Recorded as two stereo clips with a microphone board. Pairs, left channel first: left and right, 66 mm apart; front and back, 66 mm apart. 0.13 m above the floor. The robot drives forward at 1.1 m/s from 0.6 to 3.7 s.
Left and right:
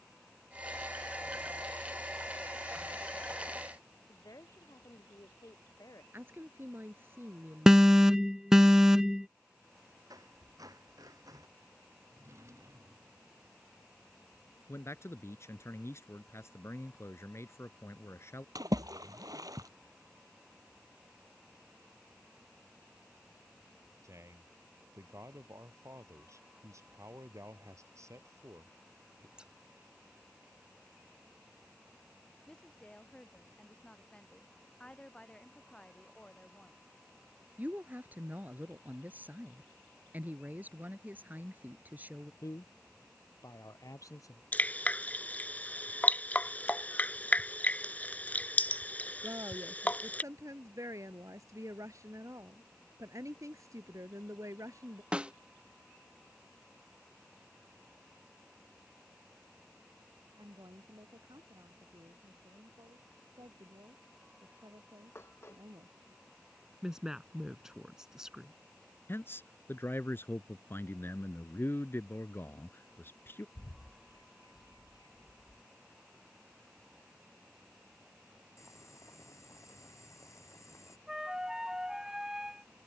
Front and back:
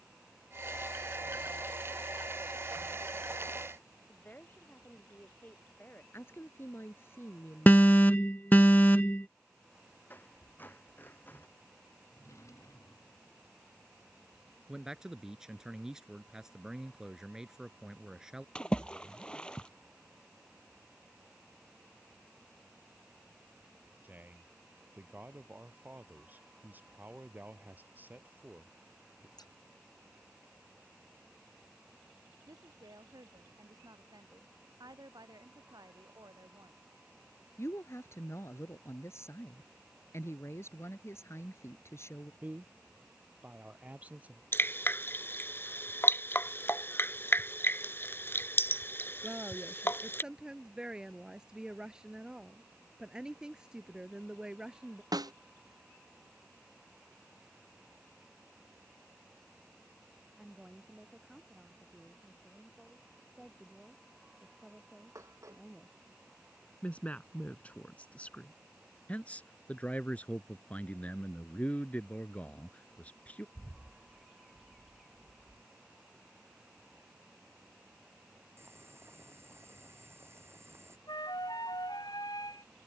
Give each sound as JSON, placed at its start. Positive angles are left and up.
{"t": 4.1, "sound": "a woman speaking", "azimuth_deg": 60}
{"t": 6.1, "sound": "a woman speaking", "azimuth_deg": -45}
{"t": 7.7, "sound": "an alarm", "azimuth_deg": -15}
{"t": 10.1, "sound": "a squeak", "azimuth_deg": -60}
{"t": 12.1, "sound": "a drawer", "azimuth_deg": -45}
{"t": 14.7, "sound": "a man speaking", "azimuth_deg": 100}
{"t": 18.6, "sound": "a splash", "azimuth_deg": -75}
{"t": 24.0, "sound": "a man speaking", "azimuth_deg": -120}
{"t": 29.4, "sound": "scissors", "azimuth_deg": -10}
{"t": 32.5, "sound": "a woman speaking", "azimuth_deg": 165}
{"t": 37.6, "sound": "a woman speaking", "azimuth_deg": -35}
{"t": 42.4, "sound": "a man speaking", "azimuth_deg": 115}
{"t": 44.5, "sound": "dripping", "azimuth_deg": 35}
{"t": 49.2, "sound": "a woman speaking", "azimuth_deg": -105}
{"t": 55.1, "sound": "a snare drum", "azimuth_deg": -165}
{"t": 60.4, "sound": "a woman speaking", "azimuth_deg": -95}
{"t": 65.2, "sound": "dishes clattering", "azimuth_deg": 140}
{"t": 66.8, "sound": "a woman speaking", "azimuth_deg": -20}
{"t": 69.1, "sound": "a man speaking", "azimuth_deg": 55}
{"t": 73.5, "sound": "a bird", "azimuth_deg": 90}
{"t": 78.6, "sound": "boiling", "azimuth_deg": 130}
{"t": 81.1, "sound": "a flute", "azimuth_deg": -5}